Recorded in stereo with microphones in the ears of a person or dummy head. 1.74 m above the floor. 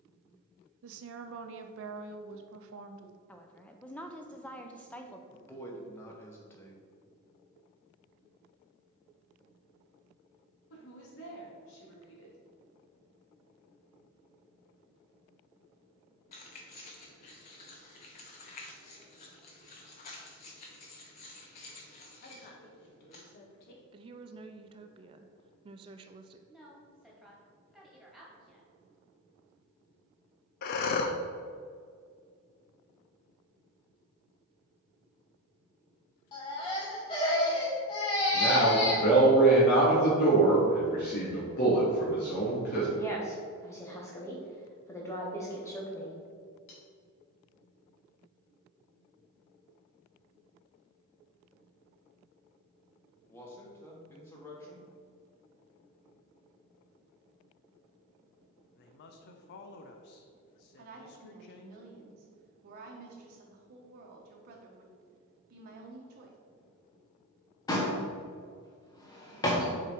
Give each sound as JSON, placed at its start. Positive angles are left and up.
{"t": 0.8, "sound": "a woman speaking", "side_deg": -75, "distance_m": 0.8}
{"t": 3.3, "sound": "a woman speaking", "side_deg": 15, "distance_m": 0.8}
{"t": 5.3, "sound": "a man speaking", "side_deg": 20, "distance_m": 1.3}
{"t": 10.7, "sound": "a woman speaking", "side_deg": 75, "distance_m": 2.5}
{"t": 16.3, "sound": "keys jangling", "side_deg": 45, "distance_m": 1.0}
{"t": 22.2, "sound": "a woman speaking", "side_deg": 60, "distance_m": 1.7}
{"t": 23.9, "sound": "a woman speaking", "side_deg": -30, "distance_m": 0.6}
{"t": 26.5, "sound": "a woman speaking", "side_deg": 0, "distance_m": 2.0}
{"t": 30.6, "sound": "breathing", "side_deg": 45, "distance_m": 0.6}
{"t": 36.3, "sound": "a baby crying", "side_deg": 35, "distance_m": 2.5}
{"t": 38.3, "sound": "a man speaking", "side_deg": 55, "distance_m": 2.0}
{"t": 43.0, "sound": "a woman speaking", "side_deg": 15, "distance_m": 1.7}
{"t": 46.7, "sound": "cutlery clinking", "side_deg": 55, "distance_m": 2.0}
{"t": 53.3, "sound": "a man speaking", "side_deg": 20, "distance_m": 1.7}
{"t": 58.8, "sound": "a man speaking", "side_deg": 55, "distance_m": 0.7}
{"t": 60.8, "sound": "a woman speaking", "side_deg": -55, "distance_m": 1.5}
{"t": 67.7, "sound": "a door slam", "side_deg": 20, "distance_m": 0.8}